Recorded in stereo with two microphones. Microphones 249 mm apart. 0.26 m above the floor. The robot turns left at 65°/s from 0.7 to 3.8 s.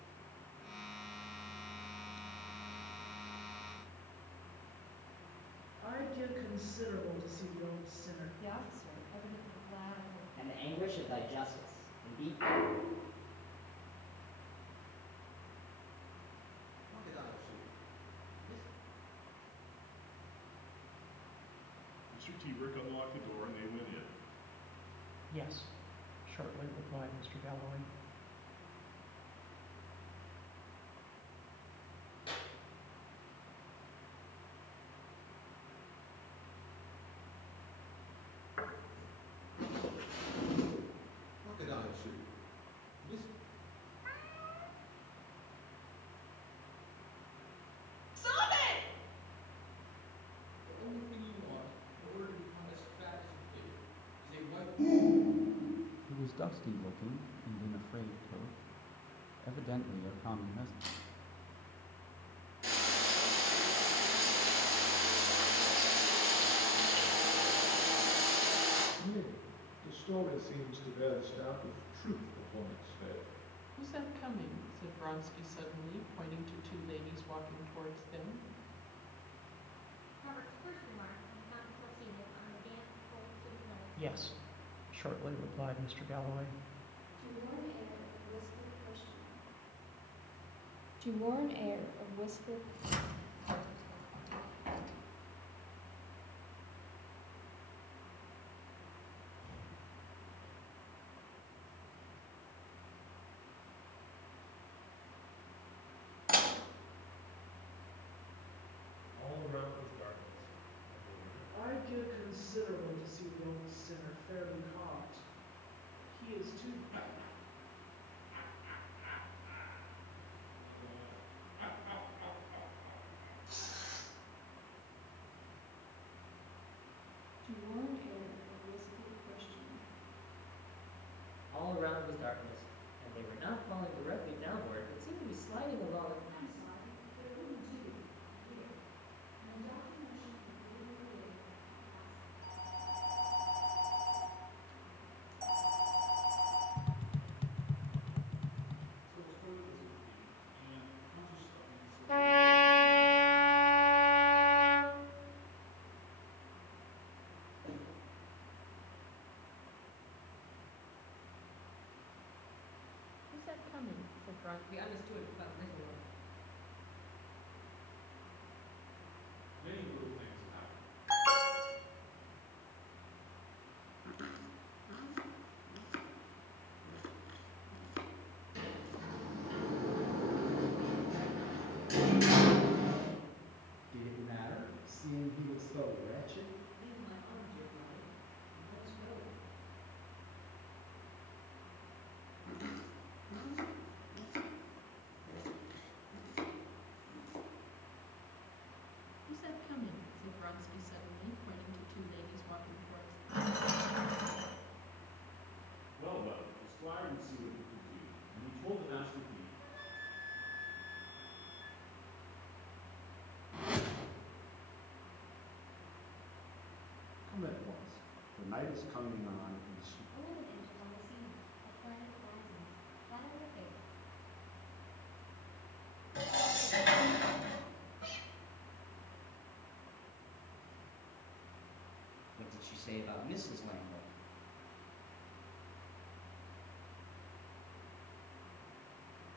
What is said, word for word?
I'd give considerable to see the old sinner. The officer, evidently glad of her. And the anguish of thy justice, and be Mister Tebrick unlocked the door and they went in. Yes, shortly replied Mister Galloway. Crocodile soup. Miss Stop it! The only thing you want, in order to become as fat as you figure, is a one He was dusty looking and in a frayed coat, evidently a common message. The story seems to bear the stamp of truth upon its face. Who's that coming? Said Vronsky suddenly, pointing to two ladies walking towards them. Robert's first remark when he found himself seated on the damp, cold city legs. Yes, shortly replied Mister Galloway. To warn heir of wistful questioning. To warn heir of wistful All around was darkness, and the word I'd give considerable to see the old sinner fairly caught. He is too To warn heir of wistful questioning. All around was darkness, and they were not falling directly downward, but seemed to be sliding along. I'm sorry, but it wouldn't do here. And the doctor motioned to the big blue gate at the top basket. So his toilet was empty, and conscious of the Who's that coming? Said Vronsky. We understood but little of it. Many little things happened. Did it matter, seeing he was so wretched? Leave my arm, dear Blythe, and let us go. Who's that coming? Said Vronsky suddenly, pointing to two ladies walking towards them. Well, well, the squire would see what he could do, and he told the master thief. Come at once, for night is coming on, and the A woman enters on the scene. A planet rises, flat on her face. What did she say about Missus Langmore?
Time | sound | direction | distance
5.8 | a woman speaking | 50° right (ahead or behind) | 3.5 m
8.4 | a woman speaking | 25° left (ahead or behind) | 2.5 m
10.3 | a man speaking | 30° left (ahead or behind) | 2.5 m
12.4 | a clunk | 60° left (ahead or behind) | 3 m
16.9 | a man speaking | 70° right (ahead or behind) | 3.5 m
22.1 | a man speaking | 55° left (ahead or behind) | 1.8 m
25.3 | a woman speaking | 5° right (ahead or behind) | 1.4 m
32.3 | a clap | 20° left (ahead or behind) | 3 m
38.6 | footsteps | 65° left (ahead or behind) | 4 m
41.4 | a man speaking | 25° right (ahead or behind) | 4.5 m
44.0 | a cat meowing | 65° right (ahead or behind) | 1.0 m
48.2 | a shout | 15° left (ahead or behind) | 2 m
50.7 | a man speaking | 55° right (ahead or behind) | 8 m
54.8 | a shout | 40° left (ahead or behind) | 1.6 m
56.1 | a man speaking | 20° left (ahead or behind) | 1.0 m
60.8 | a camera shutter | 85° right | 4 m
62.6 | frying | 55° right (ahead or behind) | 3.5 m
69.0 | a man speaking | 60° left (ahead or behind) | 4 m
73.8 | a woman speaking | centre (ahead or behind) | 2 m
80.2 | a woman speaking | 20° left (ahead or behind) | 2.5 m
84.0 | a woman speaking | 5° right (ahead or behind) | 1.0 m
87.2 | a woman speaking | 65° right (ahead or behind) | 6.5 m
91.0 | a woman speaking | 25° right (ahead or behind) | 1.1 m
92.7 | a cupboard door | 30° right (ahead or behind) | 0.8 m
99.4 | breathing | 35° left (ahead or behind) | 4 m
106.3 | dishes clattering | 35° right (ahead or behind) | 0.8 m
109.2 | a man speaking | 50° left (ahead or behind) | 5 m
111.5 | a woman speaking | 55° right (ahead or behind) | 5.5 m
116.9 | laughter | 80° right | 8 m
123.5 | tearing paper | 80° right | 3 m
127.4 | a woman speaking | 25° right (ahead or behind) | 2 m
131.5 | a man speaking | 35° left (ahead or behind) | 3 m
136.3 | a woman speaking | 75° right (ahead or behind) | 5.5 m
142.4 | a phone ringing | 40° right (ahead or behind) | 2 m
146.8 | tapping | 20° left (ahead or behind) | 0.5 m
149.1 | a man speaking | 70° right (ahead or behind) | 8 m
152.1 | a trumpet | 30° left (ahead or behind) | 1.0 m
157.6 | a thud | 40° right (ahead or behind) | 5.5 m
163.3 | a woman speaking | 5° right (ahead or behind) | 1.0 m
164.7 | a woman speaking | 40° left (ahead or behind) | 1.8 m
169.6 | a man speaking | 55° right (ahead or behind) | 8 m
171.1 | an alarm | 10° right (ahead or behind) | 2 m
174.1 | chopping | 55° left (ahead or behind) | 1.2 m
178.6 | a sliding door | 65° right (ahead or behind) | 4 m
183.9 | a woman speaking | 60° right (ahead or behind) | 5.5 m
186.8 | a man speaking | 80° right | 6.5 m
192.5 | chopping | 40° left (ahead or behind) | 2.5 m
199.3 | a woman speaking | 55° left (ahead or behind) | 1.8 m
203.3 | a rattle | 65° right (ahead or behind) | 1.7 m
206.0 | a man speaking | 50° right (ahead or behind) | 3.5 m
209.6 | a flute | 45° left (ahead or behind) | 2.0 m
213.5 | a whoosh | 5° right (ahead or behind) | 1.9 m
217.3 | a man speaking | 15° right (ahead or behind) | 2.5 m
220.1 | a woman speaking | 25° left (ahead or behind) | 2 m
226.2 | dishes clattering | 50° left (ahead or behind) | 1.3 m
228.0 | a guitar | 75° left (ahead or behind) | 3.5 m
232.4 | a man speaking | 40° left (ahead or behind) | 2.5 m